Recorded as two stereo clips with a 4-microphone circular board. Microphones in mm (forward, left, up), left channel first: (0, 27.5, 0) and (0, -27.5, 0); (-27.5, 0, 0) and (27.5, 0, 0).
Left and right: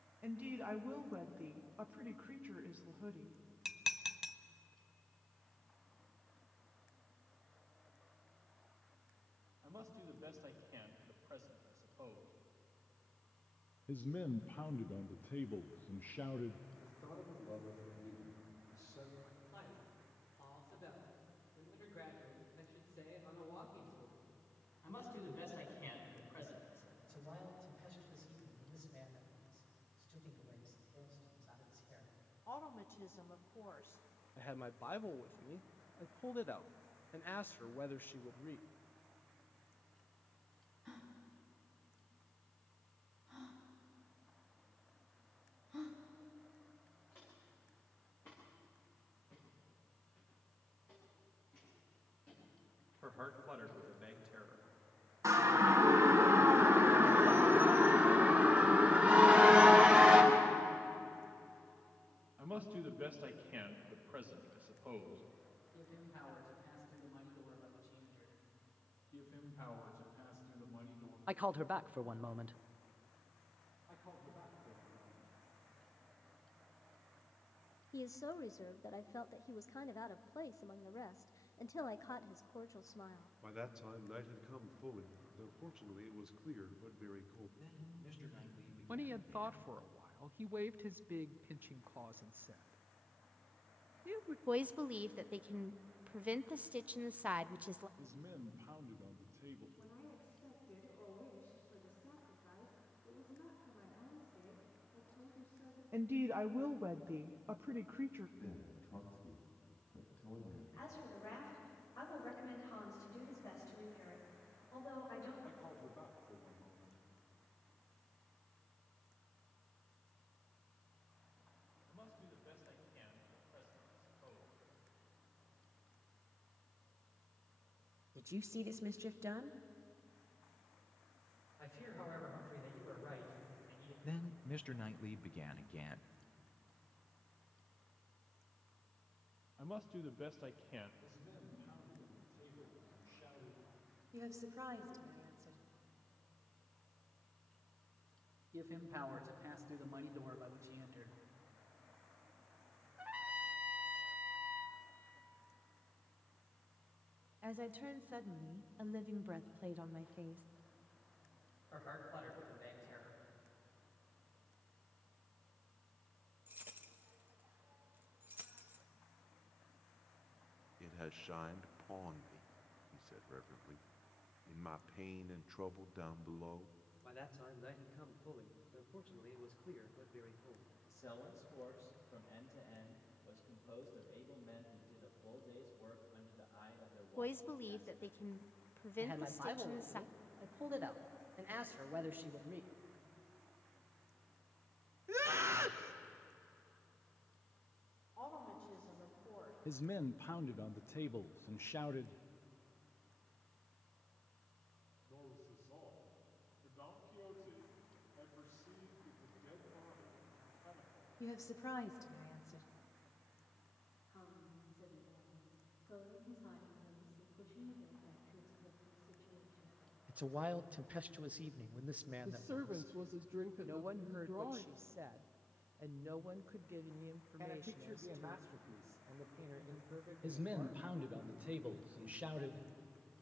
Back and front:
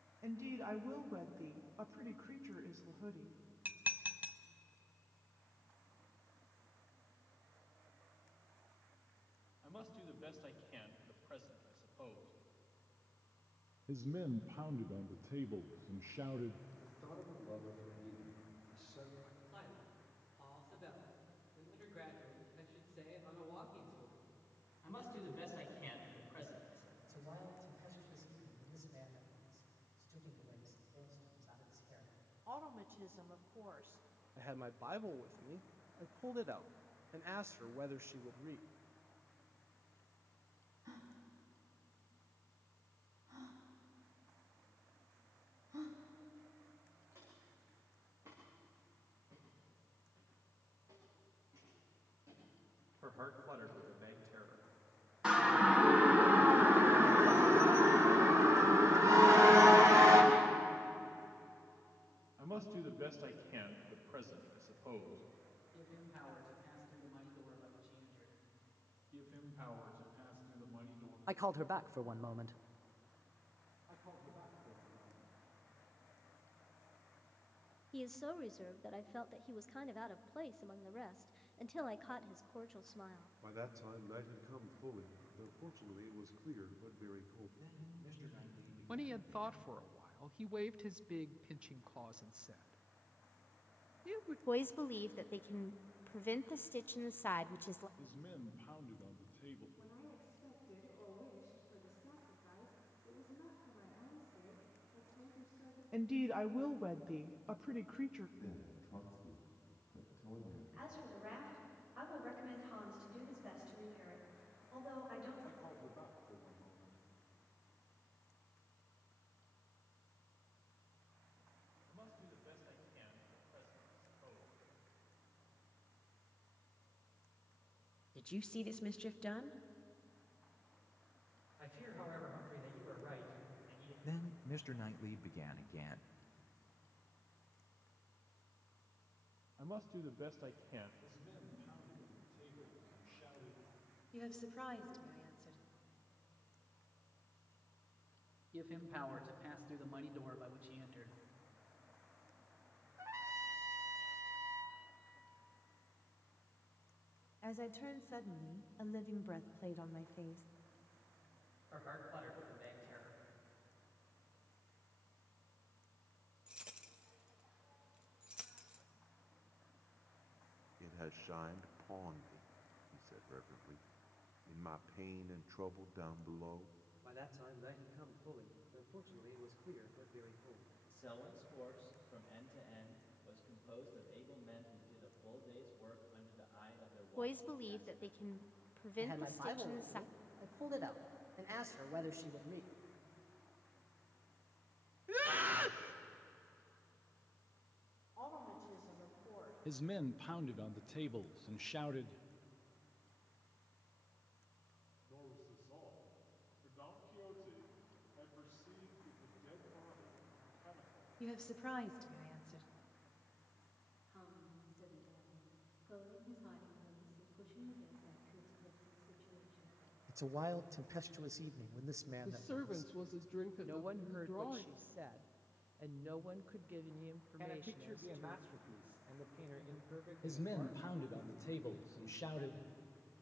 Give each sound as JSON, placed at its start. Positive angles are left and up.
{"t": 0.2, "sound": "a woman speaking", "azimuth_deg": -25, "distance_m": 2.0}
{"t": 3.6, "sound": "dishes clattering", "azimuth_deg": -15, "distance_m": 0.7}
{"t": 9.6, "sound": "a man speaking", "azimuth_deg": -80, "distance_m": 2.5}
{"t": 13.9, "sound": "a man speaking", "azimuth_deg": 35, "distance_m": 0.7}
{"t": 16.7, "sound": "a man speaking", "azimuth_deg": 100, "distance_m": 6.0}
{"t": 19.2, "sound": "a man speaking", "azimuth_deg": 95, "distance_m": 6.5}
{"t": 24.8, "sound": "a man speaking", "azimuth_deg": 130, "distance_m": 6.0}
{"t": 27.0, "sound": "a man speaking", "azimuth_deg": 25, "distance_m": 9.5}
{"t": 32.5, "sound": "a woman speaking", "azimuth_deg": 50, "distance_m": 1.4}
{"t": 34.4, "sound": "a man speaking", "azimuth_deg": 40, "distance_m": 0.6}
{"t": 40.9, "sound": "a gasp", "azimuth_deg": 5, "distance_m": 4.5}
{"t": 47.1, "sound": "footsteps", "azimuth_deg": 40, "distance_m": 8.0}
{"t": 53.0, "sound": "a man speaking", "azimuth_deg": -15, "distance_m": 2.5}
{"t": 55.2, "sound": "a siren", "azimuth_deg": -75, "distance_m": 2.0}
{"t": 62.4, "sound": "a man speaking", "azimuth_deg": -25, "distance_m": 2.0}
{"t": 65.7, "sound": "a man speaking", "azimuth_deg": 75, "distance_m": 7.0}
{"t": 69.1, "sound": "a man speaking", "azimuth_deg": 55, "distance_m": 4.0}
{"t": 71.3, "sound": "a man speaking", "azimuth_deg": -30, "distance_m": 0.6}
{"t": 73.9, "sound": "a man speaking", "azimuth_deg": 25, "distance_m": 3.5}
{"t": 77.9, "sound": "a woman speaking", "azimuth_deg": 95, "distance_m": 0.7}
{"t": 83.4, "sound": "a man speaking", "azimuth_deg": -10, "distance_m": 1.3}
{"t": 87.6, "sound": "a man speaking", "azimuth_deg": 5, "distance_m": 3.5}
{"t": 88.9, "sound": "a woman speaking", "azimuth_deg": -60, "distance_m": 0.5}
{"t": 94.5, "sound": "a woman speaking", "azimuth_deg": -145, "distance_m": 0.6}
{"t": 98.0, "sound": "a man speaking", "azimuth_deg": -120, "distance_m": 1.3}
{"t": 99.8, "sound": "a woman speaking", "azimuth_deg": 145, "distance_m": 3.5}
{"t": 105.9, "sound": "a woman speaking", "azimuth_deg": -75, "distance_m": 0.6}
{"t": 108.4, "sound": "a man speaking", "azimuth_deg": 145, "distance_m": 3.0}
{"t": 110.7, "sound": "a woman speaking", "azimuth_deg": 70, "distance_m": 9.0}
{"t": 115.4, "sound": "a man speaking", "azimuth_deg": 145, "distance_m": 2.0}
{"t": 121.9, "sound": "a man speaking", "azimuth_deg": 45, "distance_m": 5.5}
{"t": 128.2, "sound": "a woman speaking", "azimuth_deg": -110, "distance_m": 1.1}
{"t": 131.6, "sound": "a man speaking", "azimuth_deg": 60, "distance_m": 7.5}
{"t": 134.0, "sound": "a man speaking", "azimuth_deg": 155, "distance_m": 0.7}
{"t": 139.6, "sound": "a man speaking", "azimuth_deg": -5, "distance_m": 0.6}
{"t": 141.0, "sound": "a man speaking", "azimuth_deg": 105, "distance_m": 6.0}
{"t": 144.1, "sound": "a woman speaking", "azimuth_deg": -100, "distance_m": 2.5}
{"t": 148.5, "sound": "a man speaking", "azimuth_deg": -65, "distance_m": 2.0}
{"t": 153.0, "sound": "a trumpet", "azimuth_deg": -25, "distance_m": 1.1}
{"t": 157.4, "sound": "a woman speaking", "azimuth_deg": -140, "distance_m": 0.9}
{"t": 161.7, "sound": "a man speaking", "azimuth_deg": 65, "distance_m": 8.0}
{"t": 166.5, "sound": "keys jangling", "azimuth_deg": -65, "distance_m": 1.0}
{"t": 170.8, "sound": "a man speaking", "azimuth_deg": -10, "distance_m": 0.6}
{"t": 177.0, "sound": "a man speaking", "azimuth_deg": 20, "distance_m": 1.8}
{"t": 180.9, "sound": "a man speaking", "azimuth_deg": 115, "distance_m": 3.5}
{"t": 187.2, "sound": "a woman speaking", "azimuth_deg": 130, "distance_m": 0.7}
{"t": 189.0, "sound": "a man speaking", "azimuth_deg": -35, "distance_m": 1.6}
{"t": 195.1, "sound": "a scream", "azimuth_deg": -55, "distance_m": 1.4}
{"t": 198.2, "sound": "a woman speaking", "azimuth_deg": 140, "distance_m": 3.0}
{"t": 199.7, "sound": "a man speaking", "azimuth_deg": 95, "distance_m": 0.6}
{"t": 205.1, "sound": "a man speaking", "azimuth_deg": 125, "distance_m": 4.0}
{"t": 211.2, "sound": "a woman speaking", "azimuth_deg": 105, "distance_m": 1.6}
{"t": 214.1, "sound": "a woman speaking", "azimuth_deg": 85, "distance_m": 4.5}
{"t": 220.1, "sound": "a man speaking", "azimuth_deg": -25, "distance_m": 0.7}
{"t": 222.2, "sound": "a woman speaking", "azimuth_deg": -110, "distance_m": 0.7}
{"t": 223.6, "sound": "a woman speaking", "azimuth_deg": -55, "distance_m": 0.7}
{"t": 227.4, "sound": "a man speaking", "azimuth_deg": -60, "distance_m": 1.0}
{"t": 230.2, "sound": "a man speaking", "azimuth_deg": -155, "distance_m": 1.5}